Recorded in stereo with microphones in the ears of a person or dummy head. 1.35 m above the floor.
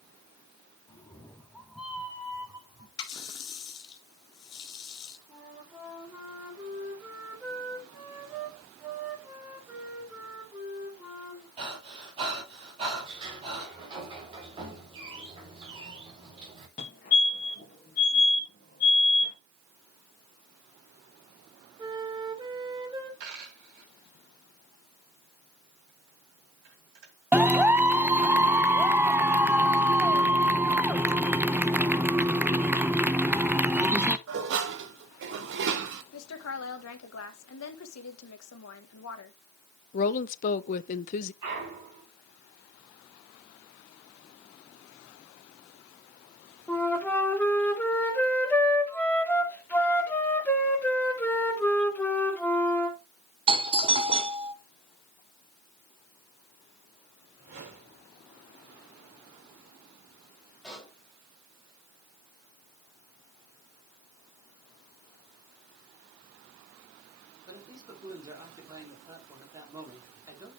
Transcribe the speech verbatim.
Drank a glass, and then proceeded to mix some wine and water. Roland spoke with enthusiasm. But if these baboons are occupying the platform at that moment, I don't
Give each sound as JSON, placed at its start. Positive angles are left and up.
{"t": 0.9, "sound": "a cat meowing", "side_deg": 25, "distance_m": 1.0}
{"t": 3.0, "sound": "a running tap", "side_deg": 25, "distance_m": 0.7}
{"t": 5.3, "sound": "a flute", "side_deg": -10, "distance_m": 4.0}
{"t": 11.6, "sound": "breathing", "side_deg": -30, "distance_m": 5.0}
{"t": 13.0, "sound": "a sliding door", "side_deg": -25, "distance_m": 3.5}
{"t": 16.8, "sound": "a fire alarm", "side_deg": 45, "distance_m": 2.0}
{"t": 21.8, "sound": "a flute", "side_deg": -20, "distance_m": 1.4}
{"t": 23.2, "sound": "a dropped coin", "side_deg": -60, "distance_m": 2.0}
{"t": 27.3, "sound": "a clap", "side_deg": -10, "distance_m": 0.6}
{"t": 34.3, "sound": "dishes clattering", "side_deg": -65, "distance_m": 1.2}
{"t": 36.1, "sound": "a woman speaking", "side_deg": 80, "distance_m": 1.5}
{"t": 39.9, "sound": "a woman speaking", "side_deg": 45, "distance_m": 0.6}
{"t": 41.4, "sound": "a clunk", "side_deg": -50, "distance_m": 4.5}
{"t": 46.7, "sound": "a flute", "side_deg": 10, "distance_m": 1.4}
{"t": 53.5, "sound": "a doorbell", "side_deg": -20, "distance_m": 0.6}
{"t": 57.4, "sound": "a whoosh", "side_deg": -45, "distance_m": 2.5}
{"t": 60.6, "sound": "a pop", "side_deg": 0, "distance_m": 5.0}
{"t": 67.5, "sound": "a man speaking", "side_deg": -20, "distance_m": 3.0}